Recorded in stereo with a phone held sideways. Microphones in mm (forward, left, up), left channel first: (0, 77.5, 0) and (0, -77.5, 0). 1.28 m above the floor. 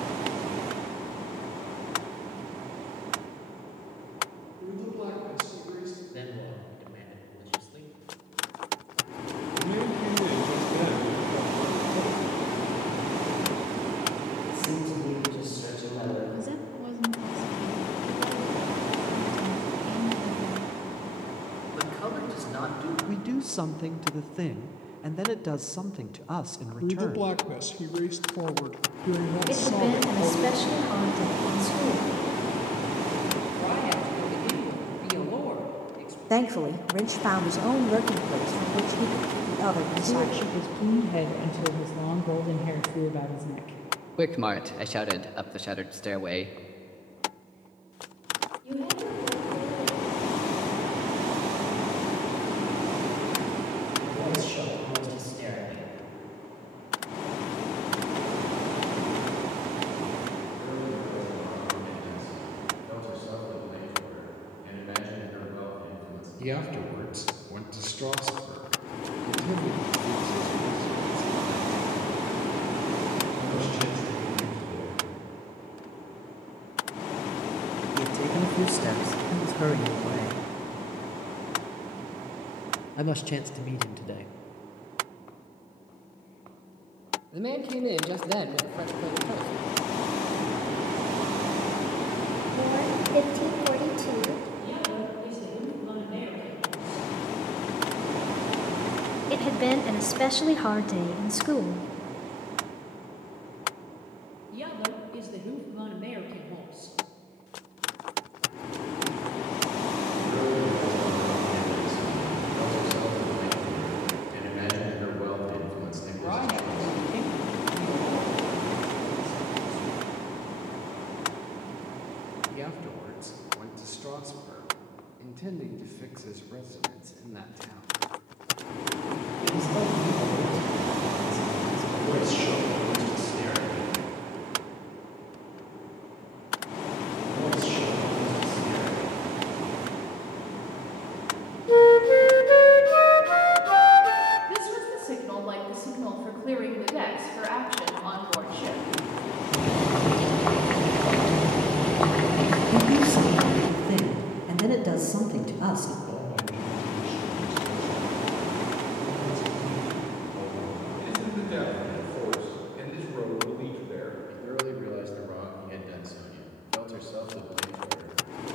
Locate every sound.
4.6 s a woman speaking: 65° right (ahead or behind), 3 m
6.1 s a man speaking: 80° left, 2.5 m
9.6 s a man speaking: 65° right (ahead or behind), 1.1 m
14.5 s a man speaking: 35° left (ahead or behind), 6.5 m
16.3 s a woman speaking: 55° right (ahead or behind), 1.1 m
21.8 s a man speaking: centre (ahead or behind), 3 m
23.1 s a man speaking: 5° right (ahead or behind), 0.5 m
26.8 s a woman speaking: 50° left (ahead or behind), 0.6 m
29.5 s a woman speaking: 10° right (ahead or behind), 1.6 m
33.5 s a woman speaking: 70° left (ahead or behind), 2.5 m
36.3 s a woman speaking: 20° right (ahead or behind), 0.6 m
40.0 s a woman speaking: 50° left (ahead or behind), 0.5 m
44.2 s a man speaking: 5° right (ahead or behind), 0.6 m
48.6 s a woman speaking: 40° right (ahead or behind), 4.5 m
54.1 s a man speaking: 65° right (ahead or behind), 4 m
60.4 s a man speaking: 45° right (ahead or behind), 6 m
66.4 s a man speaking: 70° right (ahead or behind), 1.6 m
73.4 s a man speaking: 70° right (ahead or behind), 6 m
78.0 s a man speaking: 15° left (ahead or behind), 0.8 m
83.0 s a man speaking: 60° left (ahead or behind), 0.6 m
87.3 s a man speaking: 30° right (ahead or behind), 0.9 m
92.6 s a woman speaking: 65° right (ahead or behind), 1.1 m
94.6 s a woman speaking: 40° right (ahead or behind), 5.5 m
99.3 s a woman speaking: 5° left (ahead or behind), 0.6 m
104.5 s a woman speaking: 75° right (ahead or behind), 1.4 m
110.1 s a man speaking: 65° right (ahead or behind), 4.5 m
116.2 s a woman speaking: 60° left (ahead or behind), 1.7 m
122.5 s a man speaking: 15° right (ahead or behind), 1.4 m
129.4 s a man speaking: 20° left (ahead or behind), 3.5 m
131.9 s a man speaking: centre (ahead or behind), 4.5 m
137.2 s a man speaking: 60° right (ahead or behind), 6.5 m
141.7 s a flute: 30° left (ahead or behind), 0.5 m
144.5 s a woman speaking: 15° right (ahead or behind), 3 m
149.5 s boiling: 5° left (ahead or behind), 0.7 m
152.7 s a man speaking: 65° right (ahead or behind), 1.6 m
156.0 s a man speaking: 55° right (ahead or behind), 4 m
161.0 s a man speaking: 10° right (ahead or behind), 4.5 m
164.3 s a man speaking: 70° right (ahead or behind), 2.5 m